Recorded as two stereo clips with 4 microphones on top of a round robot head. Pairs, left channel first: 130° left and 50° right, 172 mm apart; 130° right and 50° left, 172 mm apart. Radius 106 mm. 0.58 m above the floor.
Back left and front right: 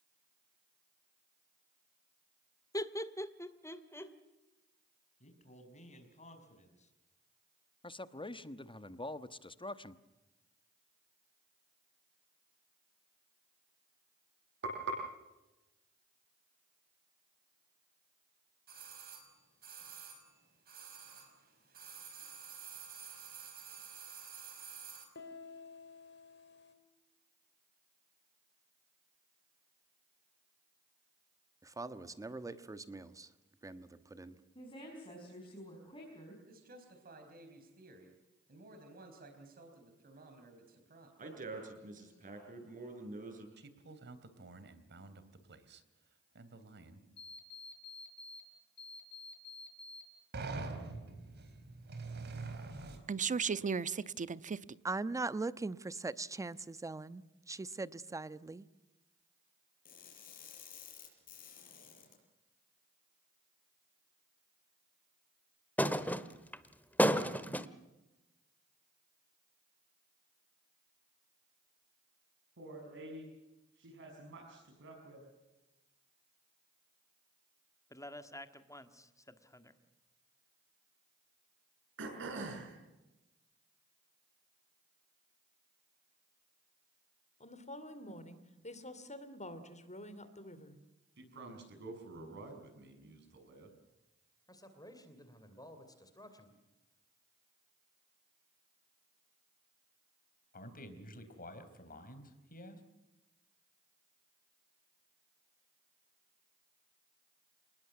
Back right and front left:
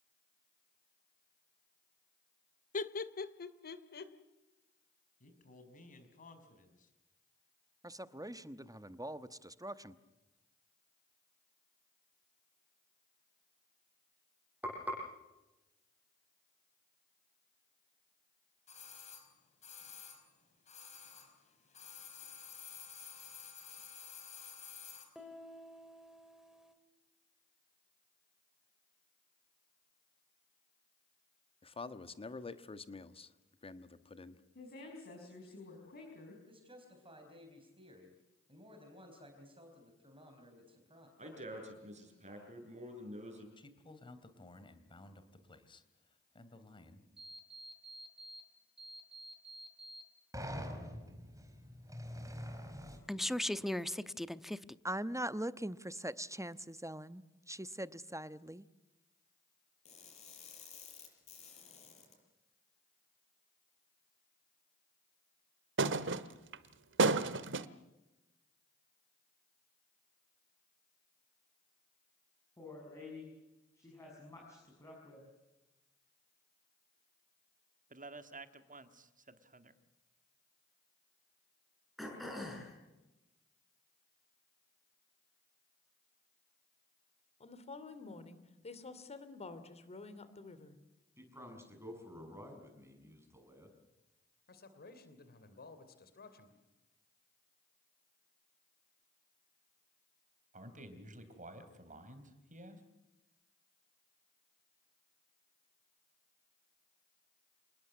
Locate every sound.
2.7 s laughter: 160° right, 1.2 m; by 4.1 s 150° right, 2.5 m
5.2 s a man speaking: 175° right, 5 m
7.8 s a man speaking: 100° left, 1.1 m
14.6 s frying: 35° right, 10 m
18.7 s a doorbell: 80° right, 5 m
25.1 s a piano: 135° left, 2.5 m
31.6 s a man speaking: 105° right, 1.5 m
34.5 s a woman speaking: 165° right, 5 m
36.5 s a man speaking: 10° right, 4 m
41.2 s a man speaking: 5° right, 7.5 m
43.6 s a man speaking: 70° right, 3 m
47.2 s an alarm clock: 110° left, 3 m
50.3 s a sliding door: 25° right, 4.5 m
53.1 s a woman speaking: 40° right, 0.8 m
54.9 s a woman speaking: straight ahead, 0.8 m
59.9 s crushing: 175° left, 7 m
65.8 s a thud: 50° left, 1.0 m
72.6 s a woman speaking: 60° right, 7 m
77.9 s a man speaking: 65° left, 1.7 m
82.0 s throat clearing: 40° right, 7 m
87.4 s a woman speaking: straight behind, 2.5 m
91.2 s a man speaking: 25° right, 7 m
94.5 s a man speaking: 160° right, 3 m
100.5 s a man speaking: 95° left, 3.5 m